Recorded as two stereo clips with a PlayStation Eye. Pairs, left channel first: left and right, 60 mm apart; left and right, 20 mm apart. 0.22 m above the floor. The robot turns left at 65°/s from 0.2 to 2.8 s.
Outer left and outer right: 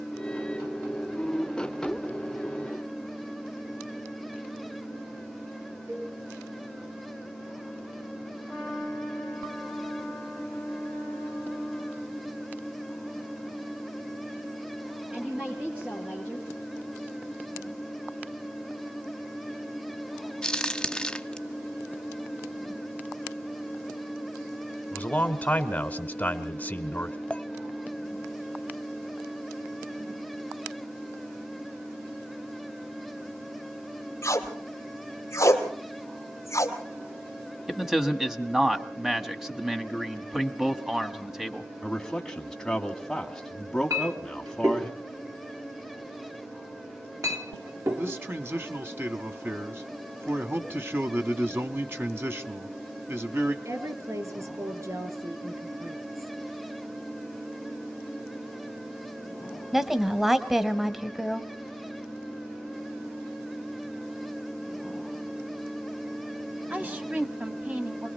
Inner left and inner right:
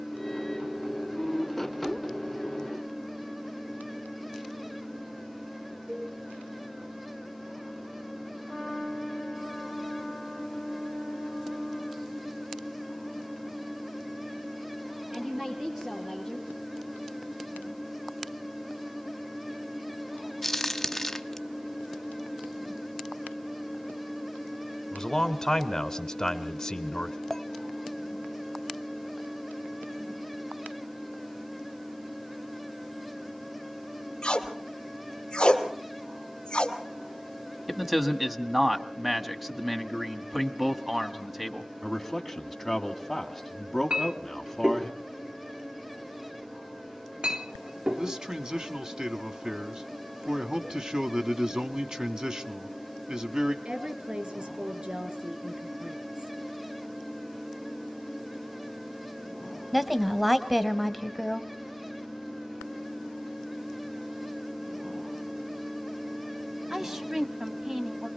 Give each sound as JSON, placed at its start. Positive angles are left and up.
{"t": 5.9, "sound": "a cowbell", "side_deg": -40, "distance_m": 5.0}
{"t": 8.5, "sound": "a trumpet", "side_deg": -20, "distance_m": 6.5}
{"t": 15.1, "sound": "a woman speaking", "side_deg": -20, "distance_m": 4.5}
{"t": 20.4, "sound": "a crack", "side_deg": 10, "distance_m": 0.7}
{"t": 24.9, "sound": "a man speaking", "side_deg": 25, "distance_m": 1.1}
{"t": 27.3, "sound": "a clink", "side_deg": 20, "distance_m": 0.5}
{"t": 34.2, "sound": "tape being pulled", "side_deg": 50, "distance_m": 2.5}
{"t": 37.7, "sound": "a man speaking", "side_deg": -10, "distance_m": 1.2}
{"t": 41.8, "sound": "a man speaking", "side_deg": 5, "distance_m": 2.0}
{"t": 43.9, "sound": "a clink", "side_deg": -70, "distance_m": 2.0}
{"t": 48.0, "sound": "a man speaking", "side_deg": -40, "distance_m": 1.3}
{"t": 53.6, "sound": "a woman speaking", "side_deg": -60, "distance_m": 3.5}
{"t": 59.7, "sound": "a woman speaking", "side_deg": -5, "distance_m": 1.0}
{"t": 66.7, "sound": "a woman speaking", "side_deg": -30, "distance_m": 1.3}